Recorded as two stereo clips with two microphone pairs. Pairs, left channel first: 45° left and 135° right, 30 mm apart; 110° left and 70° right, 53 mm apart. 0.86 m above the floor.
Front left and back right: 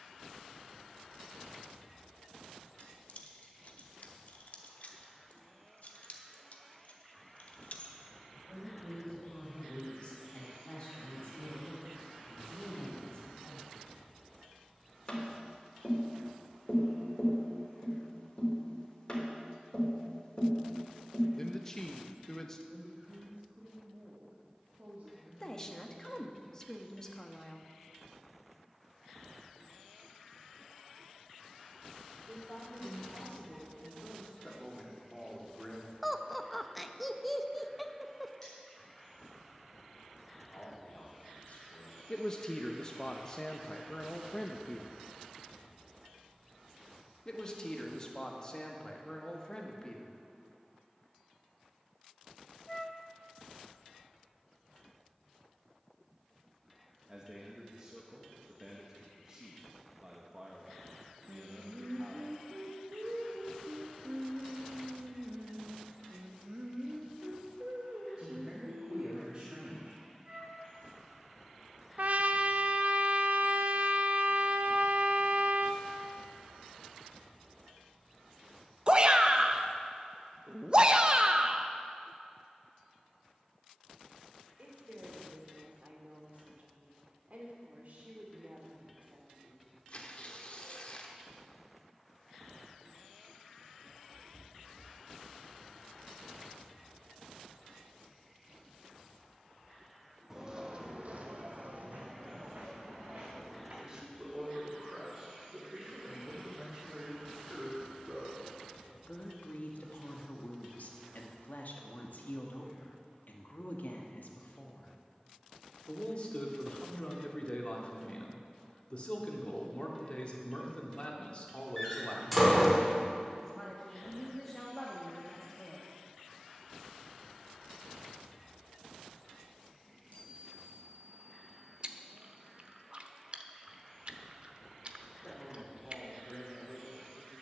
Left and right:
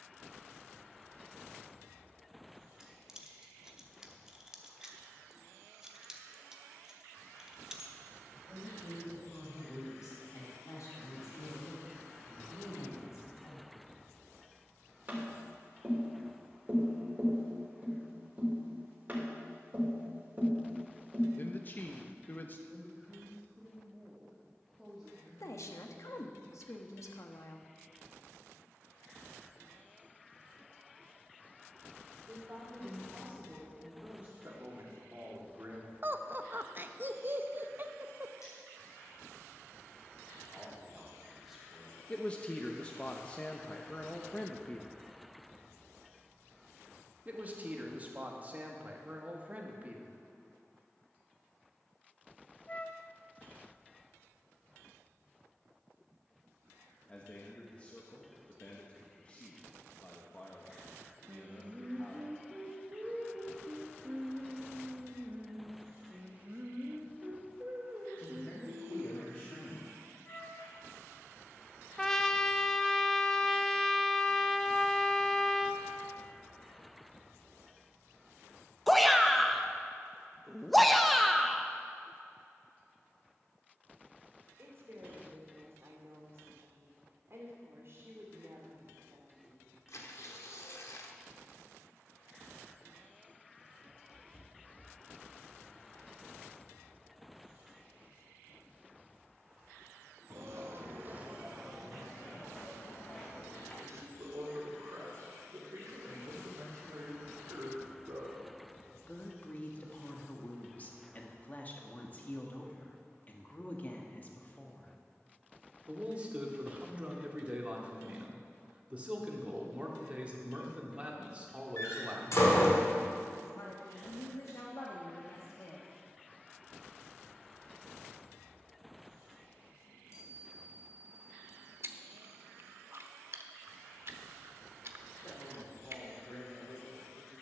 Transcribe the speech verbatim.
Any creative fun ways like flashcards near the book would really make it perfect. In the Chi to its And it could could be more. Close They shan't carefully. come, screamed Miss Carlyle. They found it impossible to converse at that moment, all grim. Our lives were. It was Teeter the Spotted Sandpiper, an old friend of Peter. It was Teeter the Spotted Sandpiper, an old friend of Peter. As they entered the circle, the bandits could perceive, by the firelight, Leonardo DiCaprio. To be very queer and strange. It's very ridiculous, I know, said Jean, and of course she would never have accepted. This is the Royal Crest, the beginning of the vaccinated spirit. Uh... The bird breathed upon her wounds, and the flesh at once healed over and grew again as before. The wool stood for the humdrum everyday life of man. The silk and gold marked the days of mirth and gladness, always a lacking. His mother king, who is now lovingly best hid. At that moment, Paul, grim and awake for the first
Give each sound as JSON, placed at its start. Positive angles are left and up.
{"t": 2.8, "sound": "keys jangling", "azimuth_deg": 5, "distance_m": 1.1}
{"t": 8.3, "sound": "a woman speaking", "azimuth_deg": 100, "distance_m": 4.5}
{"t": 15.1, "sound": "tapping", "azimuth_deg": -10, "distance_m": 2.5}
{"t": 21.4, "sound": "a man speaking", "azimuth_deg": 105, "distance_m": 0.7}
{"t": 22.7, "sound": "a woman speaking", "azimuth_deg": -150, "distance_m": 1.6}
{"t": 25.4, "sound": "a woman speaking", "azimuth_deg": 115, "distance_m": 1.0}
{"t": 32.3, "sound": "a woman speaking", "azimuth_deg": 0, "distance_m": 2.5}
{"t": 34.4, "sound": "a man speaking", "azimuth_deg": -35, "distance_m": 2.0}
{"t": 36.0, "sound": "laughter", "azimuth_deg": -45, "distance_m": 0.7}
{"t": 38.4, "sound": "cutlery clinking", "azimuth_deg": 125, "distance_m": 5.0}
{"t": 40.5, "sound": "a man speaking", "azimuth_deg": 20, "distance_m": 3.5}
{"t": 42.1, "sound": "a man speaking", "azimuth_deg": 70, "distance_m": 0.7}
{"t": 47.2, "sound": "a man speaking", "azimuth_deg": -15, "distance_m": 1.4}
{"t": 52.7, "sound": "a flute", "azimuth_deg": 105, "distance_m": 0.7}
{"t": 57.1, "sound": "a man speaking", "azimuth_deg": 170, "distance_m": 1.2}
{"t": 61.3, "sound": "singing", "azimuth_deg": -115, "distance_m": 1.2}
{"t": 68.2, "sound": "a man speaking", "azimuth_deg": 170, "distance_m": 1.9}
{"t": 70.2, "sound": "a flute", "azimuth_deg": 175, "distance_m": 2.5}
{"t": 72.0, "sound": "a trumpet", "azimuth_deg": -165, "distance_m": 0.6}
{"t": 78.9, "sound": "a shout", "azimuth_deg": -155, "distance_m": 0.7}
{"t": 84.6, "sound": "a woman speaking", "azimuth_deg": -105, "distance_m": 2.5}
{"t": 89.9, "sound": "tearing paper", "azimuth_deg": 90, "distance_m": 1.0}
{"t": 93.9, "sound": "running footsteps", "azimuth_deg": 125, "distance_m": 2.5}
{"t": 100.3, "sound": "footsteps", "azimuth_deg": -65, "distance_m": 1.7}
{"t": 103.8, "sound": "a man speaking", "azimuth_deg": -80, "distance_m": 3.0}
{"t": 108.9, "sound": "a woman speaking", "azimuth_deg": 55, "distance_m": 1.4}
{"t": 115.9, "sound": "a man speaking", "azimuth_deg": -5, "distance_m": 1.8}
{"t": 121.8, "sound": "a door slam", "azimuth_deg": 135, "distance_m": 2.0}
{"t": 123.4, "sound": "a woman speaking", "azimuth_deg": 125, "distance_m": 1.1}
{"t": 129.8, "sound": "a chime", "azimuth_deg": 80, "distance_m": 3.0}
{"t": 131.8, "sound": "chewing", "azimuth_deg": -90, "distance_m": 0.7}
{"t": 135.2, "sound": "a man speaking", "azimuth_deg": 95, "distance_m": 2.0}